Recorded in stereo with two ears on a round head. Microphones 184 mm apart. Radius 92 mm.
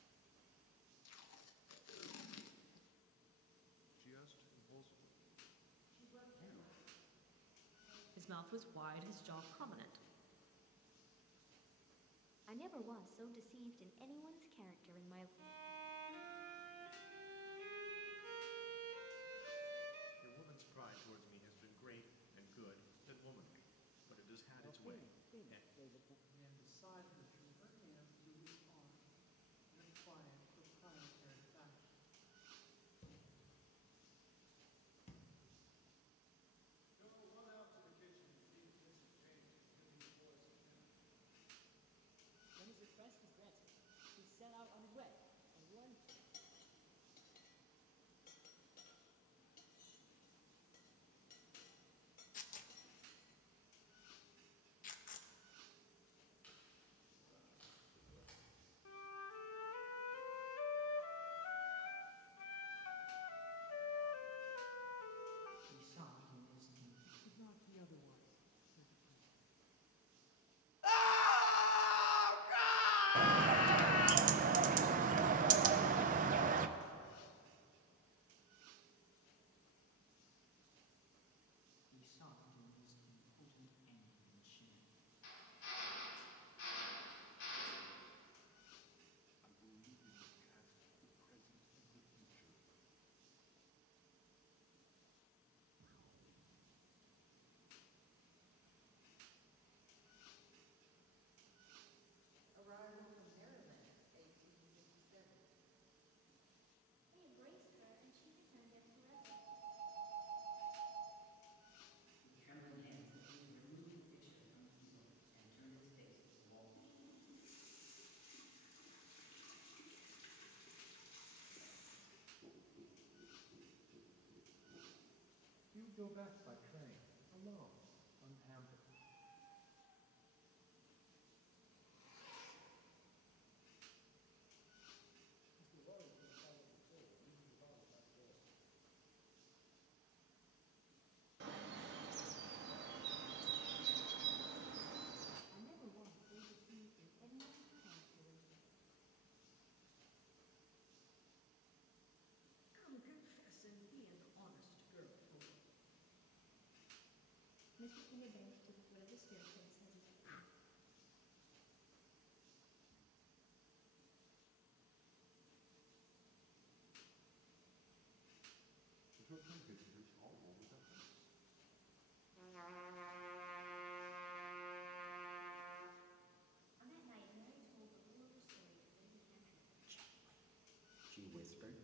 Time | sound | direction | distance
1.1 | tape being pulled | 85° left | 0.7 m
4.0 | a man speaking | 60° left (ahead or behind) | 0.6 m
5.9 | a woman speaking | 5° left (ahead or behind) | 6 m
8.2 | a woman speaking | 75° right (ahead or behind) | 0.8 m
12.5 | a woman speaking | centre (ahead or behind) | 0.6 m
15.4 | a violin | 55° right (ahead or behind) | 1.2 m
20.2 | a man speaking | 65° left (ahead or behind) | 0.9 m
24.6 | a man speaking | 15° left (ahead or behind) | 0.6 m
26.3 | a woman speaking | 15° left (ahead or behind) | 2.5 m
33.0 | a thud | 30° left (ahead or behind) | 0.9 m
37.0 | a man speaking | 75° left (ahead or behind) | 3.5 m
42.6 | a man speaking | 30° right (ahead or behind) | 0.7 m
46.1 | cutlery clinking | 40° left (ahead or behind) | 1.1 m
52.3 | tearing paper | 40° left (ahead or behind) | 0.7 m
56.4 | chewing | 10° left (ahead or behind) | 5 m
58.9 | a flute | 80° left | 0.7 m
65.7 | a man speaking | 35° right (ahead or behind) | 5.5 m
67.0 | a woman speaking | 75° left (ahead or behind) | 0.7 m
70.8 | a scream | 80° left | 1.0 m
73.2 | a bird | 40° right (ahead or behind) | 0.6 m
81.9 | a man speaking | 75° left (ahead or behind) | 1.8 m
85.2 | a drill | 80° left | 5 m
89.4 | a man speaking | 10° left (ahead or behind) | 1.1 m
95.8 | an explosion | 55° right (ahead or behind) | 0.6 m
102.5 | a woman speaking | 85° right | 4 m
107.1 | a woman speaking | 45° right (ahead or behind) | 6 m
109.1 | a phone ringing | 75° right (ahead or behind) | 4 m
112.2 | a man speaking | 55° left (ahead or behind) | 6.5 m
116.8 | a running tap | 35° left (ahead or behind) | 3 m
122.4 | tapping | 35° right (ahead or behind) | 5.5 m
125.7 | a man speaking | 25° right (ahead or behind) | 1.4 m
128.9 | a cat meowing | 35° right (ahead or behind) | 5 m
131.7 | a zipper | 75° left (ahead or behind) | 1.8 m
135.6 | a man speaking | 40° left (ahead or behind) | 1.6 m
141.4 | a bird | 55° right (ahead or behind) | 0.9 m
145.5 | a woman speaking | 10° right (ahead or behind) | 1.2 m
147.4 | a snare drum | 25° left (ahead or behind) | 3 m
152.7 | a woman speaking | 65° left (ahead or behind) | 1.6 m
157.8 | a woman speaking | 50° left (ahead or behind) | 1.5 m
160.2 | breathing | 60° left (ahead or behind) | 0.5 m
162.9 | a squeak | 60° left (ahead or behind) | 2.5 m
169.2 | a man speaking | 55° right (ahead or behind) | 3 m
172.4 | a trumpet | centre (ahead or behind) | 1.1 m
176.8 | a woman speaking | 40° right (ahead or behind) | 4.5 m
179.9 | a man speaking | 15° right (ahead or behind) | 1.3 m